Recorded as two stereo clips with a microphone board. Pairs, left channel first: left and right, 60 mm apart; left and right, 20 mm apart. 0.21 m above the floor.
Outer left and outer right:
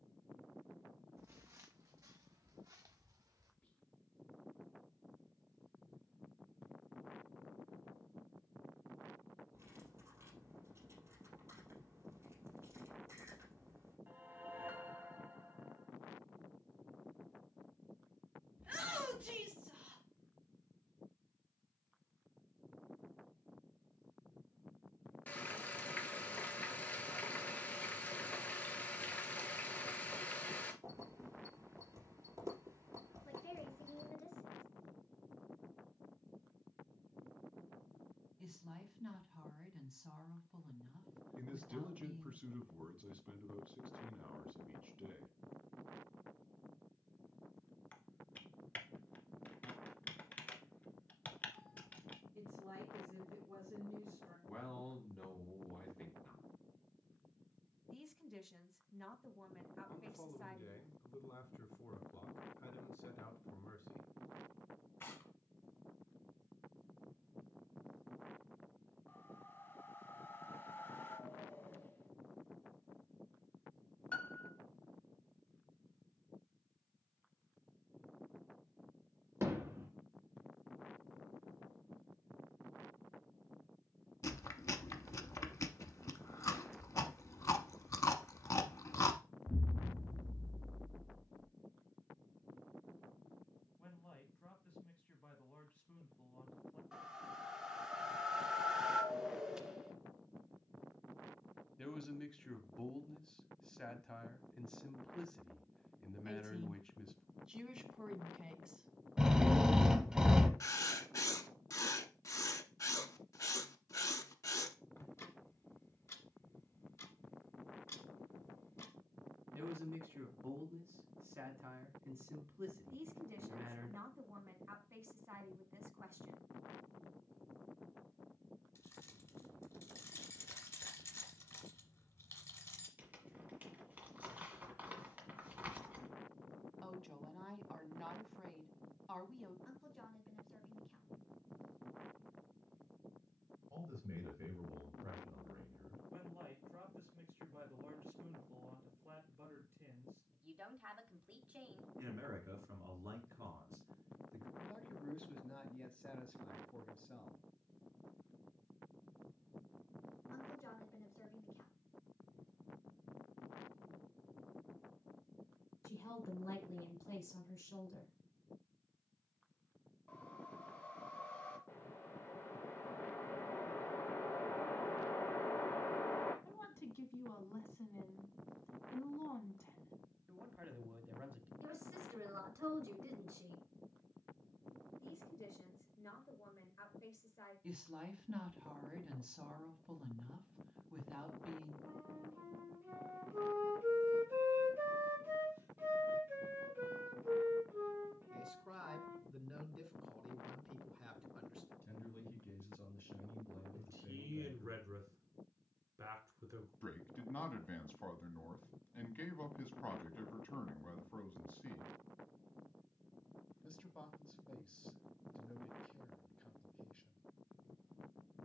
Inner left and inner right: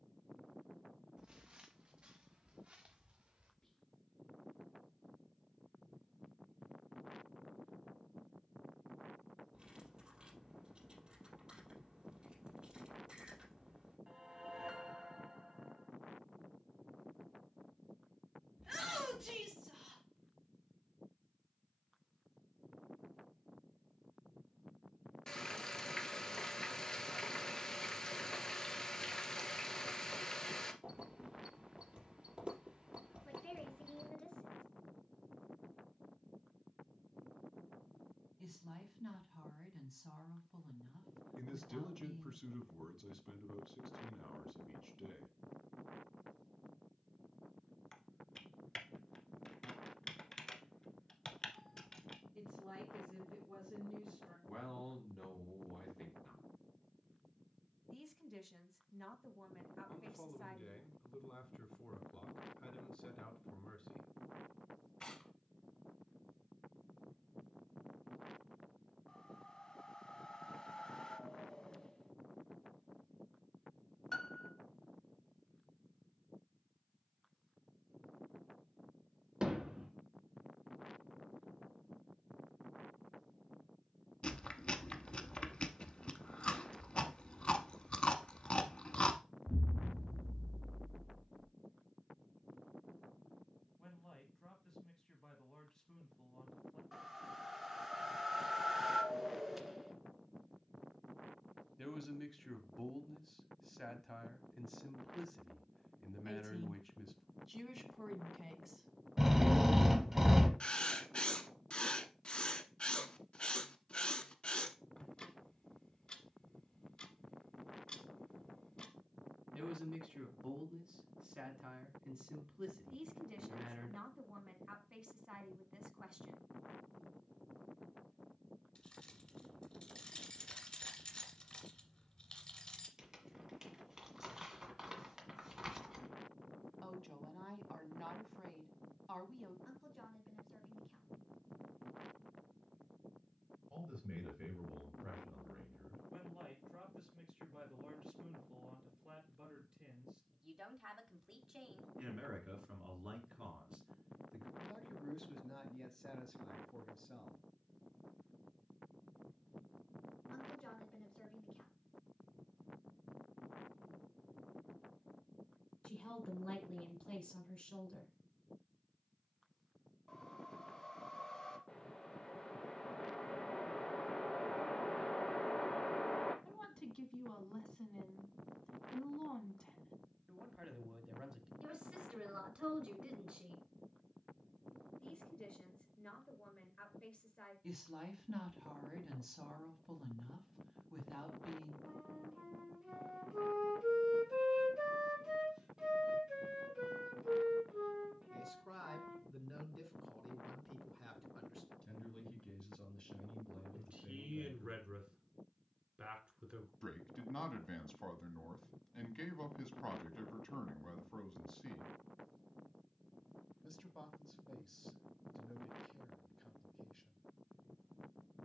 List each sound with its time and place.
1.2 s footsteps: 50° right (ahead or behind), 1.2 m; by 3.5 s 85° right, 2 m
3.6 s whispering: 25° left (ahead or behind), 2.5 m
9.5 s cutlery clinking: 50° right (ahead or behind), 3.5 m
14.1 s a whoosh: 35° right (ahead or behind), 0.8 m
18.6 s a shout: 25° right (ahead or behind), 2 m
25.3 s frying: 25° left (ahead or behind), 0.9 m
30.8 s keys jangling: 60° right (ahead or behind), 3.5 m
33.2 s a woman speaking: 60° left (ahead or behind), 2 m
38.4 s a woman speaking: 5° right (ahead or behind), 1.7 m
41.4 s a man speaking: 20° right (ahead or behind), 1.4 m
47.9 s typing on a keyboard: 25° left (ahead or behind), 1.0 m
52.4 s a woman speaking: 35° right (ahead or behind), 3 m
54.5 s a man speaking: 25° left (ahead or behind), 1.8 m
57.9 s a woman speaking: 5° right (ahead or behind), 1.1 m
59.9 s a man speaking: 50° left (ahead or behind), 1.6 m
65.0 s tearing paper: 40° left (ahead or behind), 1.4 m
69.1 s a whoosh: 35° left (ahead or behind), 0.6 m
74.1 s a piano: 20° left (ahead or behind), 1.0 m
79.4 s hammering: 45° right (ahead or behind), 2 m
84.2 s chewing: 60° left (ahead or behind), 0.9 m
89.5 s an explosion: 25° left (ahead or behind), 0.9 m
93.8 s a man speaking: 25° left (ahead or behind), 1.2 m
96.9 s a whoosh: 10° right (ahead or behind), 2 m
101.8 s a man speaking: 10° left (ahead or behind), 1.0 m
106.2 s a woman speaking: 10° right (ahead or behind), 1.4 m
109.2 s a drill: 10° right (ahead or behind), 1.1 m
110.6 s writing: 60° left (ahead or behind), 0.8 m
115.0 s ticking: 50° left (ahead or behind), 1.3 m
119.5 s a man speaking: 45° right (ahead or behind), 1.7 m
122.9 s a woman speaking: 45° right (ahead or behind), 1.4 m
128.8 s keys jangling: 50° left (ahead or behind), 1.4 m
133.0 s crumpling: 30° right (ahead or behind), 1.9 m
136.8 s a woman speaking: centre (ahead or behind), 1.1 m
139.7 s a woman speaking: 5° left (ahead or behind), 1.7 m
143.7 s a man speaking: 60° right (ahead or behind), 4 m
146.1 s a man speaking: 45° right (ahead or behind), 3 m
150.3 s a woman speaking: 25° right (ahead or behind), 1.0 m
152.0 s a man speaking: 55° right (ahead or behind), 2.5 m
154.6 s a man speaking: 20° left (ahead or behind), 1.0 m
160.3 s a woman speaking: 50° left (ahead or behind), 2.5 m
165.8 s a woman speaking: 60° left (ahead or behind), 2.5 m
170.1 s a whoosh: 25° left (ahead or behind), 1.7 m
171.7 s a whoosh: 40° left (ahead or behind), 1.2 m
176.4 s a woman speaking: 45° left (ahead or behind), 1.5 m
180.3 s a man speaking: 30° right (ahead or behind), 1.2 m
181.6 s a woman speaking: 55° right (ahead or behind), 2 m
185.0 s a woman speaking: 70° left (ahead or behind), 3 m
187.6 s a woman speaking: 20° right (ahead or behind), 1.2 m
191.8 s a flute: 35° right (ahead or behind), 1.9 m
198.3 s a man speaking: 10° right (ahead or behind), 2 m
201.8 s a man speaking: 40° left (ahead or behind), 3 m
203.7 s a man speaking: 60° right (ahead or behind), 2 m
206.8 s a man speaking: 30° left (ahead or behind), 1.1 m
213.6 s a man speaking: 20° left (ahead or behind), 1.0 m